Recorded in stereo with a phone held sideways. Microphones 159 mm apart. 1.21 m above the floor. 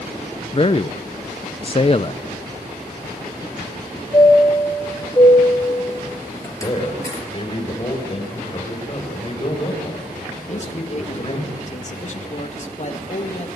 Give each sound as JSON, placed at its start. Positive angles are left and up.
{"t": 0.5, "sound": "a man speaking", "side_deg": 35, "distance_m": 0.5}
{"t": 4.1, "sound": "a chime", "side_deg": 20, "distance_m": 4.0}
{"t": 6.6, "sound": "a man speaking", "side_deg": 35, "distance_m": 5.5}
{"t": 10.5, "sound": "a man speaking", "side_deg": 50, "distance_m": 2.0}